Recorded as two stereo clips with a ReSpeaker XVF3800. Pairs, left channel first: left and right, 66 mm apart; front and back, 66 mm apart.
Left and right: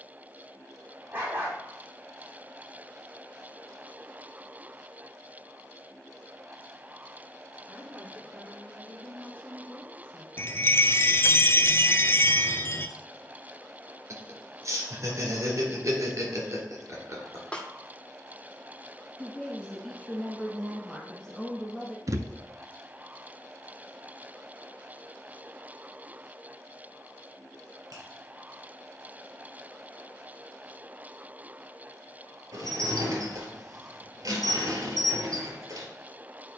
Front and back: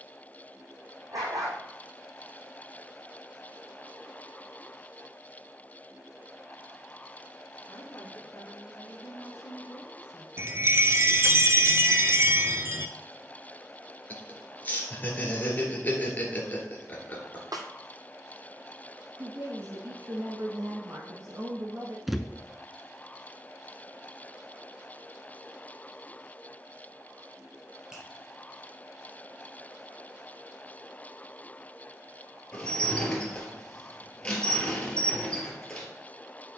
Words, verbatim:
He gazed at each remembered landmark of his own beloved Italy.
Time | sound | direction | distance
1.1 | a dog barking | 145° right | 3 m
7.7 | a woman speaking | 40° right | 1.9 m
10.4 | a chime | 135° left | 0.6 m
14.1 | laughter | 60° right | 3 m
17.5 | a snare drum | 160° left | 1.4 m
19.2 | a woman speaking | 175° right | 1.5 m
22.1 | a thud | 90° right | 0.5 m
27.9 | a finger snap | 100° right | 3 m
32.5 | dishes clattering | 75° right | 1.9 m